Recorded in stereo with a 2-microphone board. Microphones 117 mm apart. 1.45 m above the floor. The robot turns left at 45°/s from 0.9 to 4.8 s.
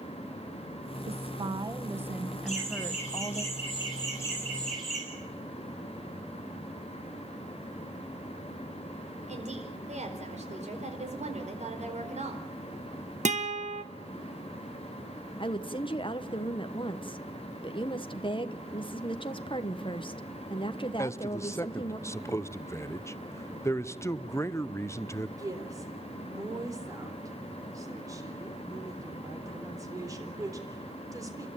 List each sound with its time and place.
1.1 s a woman speaking: 115° right, 1.6 m; by 3.5 s 135° left, 1.6 m
2.5 s laughter: 105° left, 8.5 m; by 5.0 s straight ahead, 8.5 m
9.3 s a woman speaking: 80° right, 4.5 m
13.2 s a guitar: 90° right, 1.4 m
15.4 s a woman speaking: 45° left (ahead or behind), 1.0 m
21.0 s a man speaking: 25° left (ahead or behind), 0.7 m
25.4 s a woman speaking: 30° right (ahead or behind), 3.5 m